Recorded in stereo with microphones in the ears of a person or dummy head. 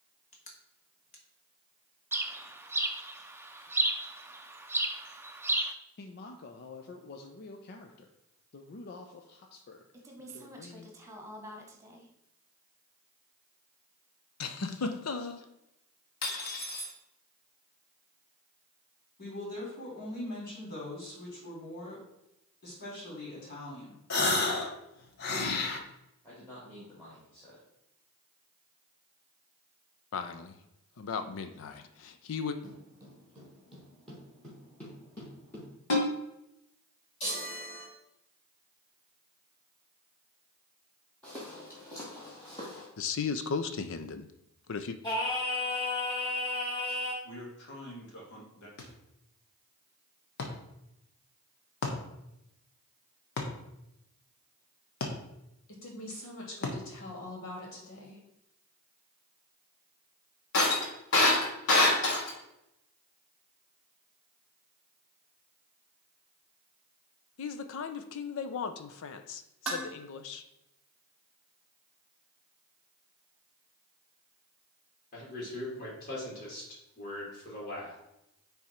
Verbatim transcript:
King Mako, however, was a real character, the Rudolph of Habsburg, It did me the so much good to reigning. tell all about it today. We will therefore only mention those which were more especially Italian. I did not need the money, he said. Finally, about midnight, he would. The sea is close to Hinden, but if you. We are trying to hunt down. It did me so much good to tell all about it today. He's the kind of king they want in France, said the English. I have reserved my pleasantest word for the lad.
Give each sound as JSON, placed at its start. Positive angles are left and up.
{"t": 0.3, "sound": "crushing", "side_deg": 35, "distance_m": 1.1}
{"t": 2.1, "sound": "a bird", "side_deg": -15, "distance_m": 0.6}
{"t": 6.0, "sound": "a man speaking", "side_deg": 60, "distance_m": 0.8}
{"t": 9.9, "sound": "a woman speaking", "side_deg": -20, "distance_m": 1.5}
{"t": 14.4, "sound": "a giggle", "side_deg": 80, "distance_m": 0.9}
{"t": 16.2, "sound": "cutlery clinking", "side_deg": 50, "distance_m": 1.3}
{"t": 19.2, "sound": "a woman speaking", "side_deg": 45, "distance_m": 3.5}
{"t": 24.1, "sound": "a gasp", "side_deg": 60, "distance_m": 1.4}
{"t": 26.2, "sound": "a man speaking", "side_deg": 5, "distance_m": 3.0}
{"t": 30.1, "sound": "a man speaking", "side_deg": 70, "distance_m": 0.8}
{"t": 32.6, "sound": "footsteps", "side_deg": -20, "distance_m": 1.9}
{"t": 35.9, "sound": "a snare drum", "side_deg": 50, "distance_m": 1.8}
{"t": 37.2, "sound": "a chime", "side_deg": 35, "distance_m": 3.5}
{"t": 41.2, "sound": "footsteps", "side_deg": 10, "distance_m": 2.5}
{"t": 43.0, "sound": "a man speaking", "side_deg": 60, "distance_m": 0.7}
{"t": 45.0, "sound": "singing", "side_deg": 25, "distance_m": 3.0}
{"t": 47.2, "sound": "a man speaking", "side_deg": 55, "distance_m": 2.5}
{"t": 48.8, "sound": "a thud", "side_deg": 60, "distance_m": 1.5}
{"t": 55.7, "sound": "a woman speaking", "side_deg": 75, "distance_m": 2.5}
{"t": 60.5, "sound": "breaking glass", "side_deg": 65, "distance_m": 2.0}
{"t": 67.4, "sound": "a woman speaking", "side_deg": 70, "distance_m": 0.7}
{"t": 69.7, "sound": "dishes clattering", "side_deg": 0, "distance_m": 1.4}
{"t": 75.1, "sound": "a man speaking", "side_deg": 50, "distance_m": 2.5}